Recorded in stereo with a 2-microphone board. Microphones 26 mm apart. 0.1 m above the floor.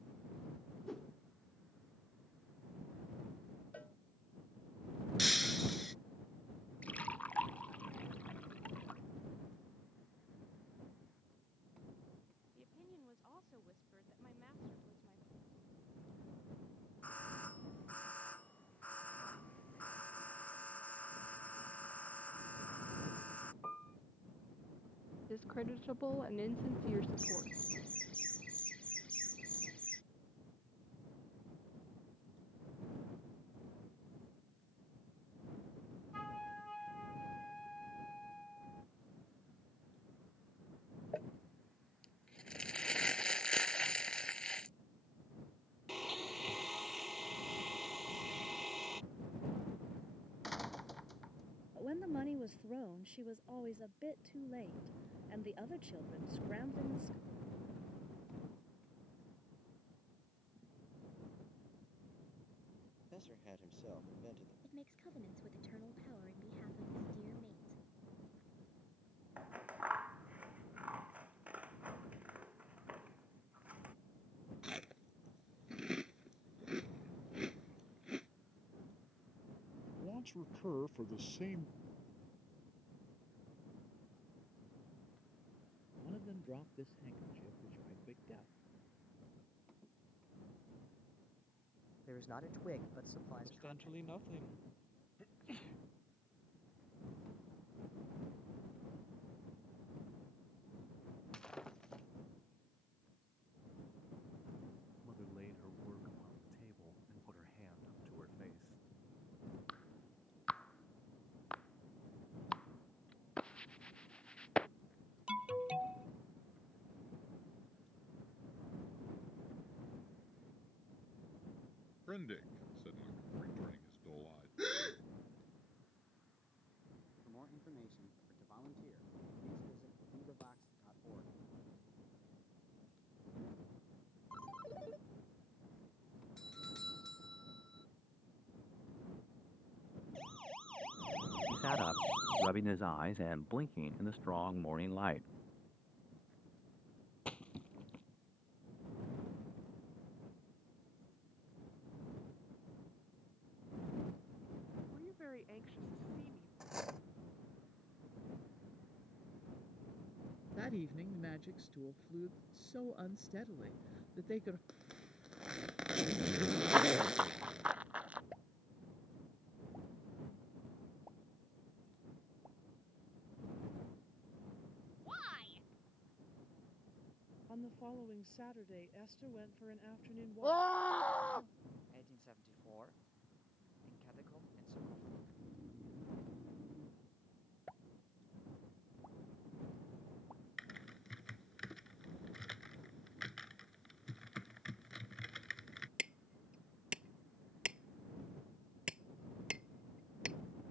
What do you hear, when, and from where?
0.8 s a whoosh: 15° left (ahead or behind)
3.7 s a cowbell: 85° left
5.2 s breaking glass: 5° right (ahead or behind)
6.8 s a splash: 70° left (ahead or behind)
12.6 s a woman speaking: 10° right (ahead or behind)
15.3 s an explosion: 65° left (ahead or behind)
17.0 s a doorbell: 75° left (ahead or behind)
23.6 s a piano: 40° left (ahead or behind)
25.3 s a woman speaking: 70° left (ahead or behind)
27.2 s laughter: 50° left (ahead or behind)
36.1 s a flute: 15° left (ahead or behind)
41.1 s crumpling: 35° left (ahead or behind)
45.9 s a blender: 10° right (ahead or behind)
50.4 s a door slam: 5° left (ahead or behind)
51.8 s a woman speaking: 50° right (ahead or behind)
63.1 s a man speaking: 20° right (ahead or behind)
64.6 s a woman speaking: 35° left (ahead or behind)
69.4 s scissors: 70° right (ahead or behind)
74.6 s chewing: 25° right (ahead or behind)
80.0 s a man speaking: 5° left (ahead or behind)
86.0 s a man speaking: 50° left (ahead or behind)
92.1 s a man speaking: 75° left (ahead or behind)
93.4 s a man speaking: 55° left (ahead or behind)
95.2 s a sneeze: 50° left (ahead or behind)
101.3 s breaking glass: 30° left (ahead or behind)
105.0 s a man speaking: 5° right (ahead or behind)
109.7 s a clap: 45° left (ahead or behind)
115.3 s an alarm: 55° right (ahead or behind)
122.1 s a man speaking: 25° left (ahead or behind)
124.6 s a gasp: 25° right (ahead or behind)
127.2 s a man speaking: 50° left (ahead or behind)
130.4 s a dropped coin: 85° left
134.3 s a ringtone: 60° left (ahead or behind)
136.4 s a doorbell: 20° left (ahead or behind)
140.2 s a siren: 30° left (ahead or behind); by 142.5 s 60° left (ahead or behind)
141.5 s a man speaking: 75° left (ahead or behind)
147.2 s a splash: 55° left (ahead or behind)
154.9 s a woman speaking: centre (ahead or behind)
156.6 s cutlery clinking: 20° right (ahead or behind)
160.6 s a woman speaking: 20° right (ahead or behind)
164.7 s a zipper: 30° right (ahead or behind)
166.7 s running footsteps: 80° right; by 168.2 s 60° right (ahead or behind)
168.3 s a pop: 45° right (ahead or behind)
175.1 s a shout: 40° right (ahead or behind)
177.5 s a woman speaking: 35° left (ahead or behind)
180.4 s a scream: 70° left (ahead or behind)
181.9 s a man speaking: 40° left (ahead or behind)
185.2 s snoring: 60° right (ahead or behind)
187.7 s a pop: 80° left
190.6 s typing on a keyboard: 15° left (ahead or behind)
196.0 s hammering: 45° right (ahead or behind)